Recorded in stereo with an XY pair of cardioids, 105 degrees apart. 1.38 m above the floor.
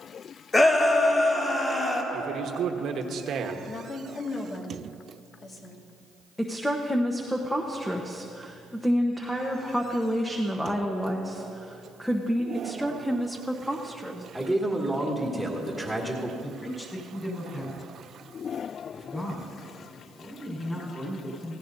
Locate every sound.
0.5 s a shout: 35° left, 2.5 m
2.1 s a man speaking: 60° right, 1.3 m
3.7 s a woman speaking: 50° left, 2 m
6.4 s a woman speaking: 10° left, 1.1 m
12.5 s a woman speaking: 10° left, 1.9 m
14.3 s a man speaking: 5° left, 2 m
16.4 s a man speaking: 25° left, 5 m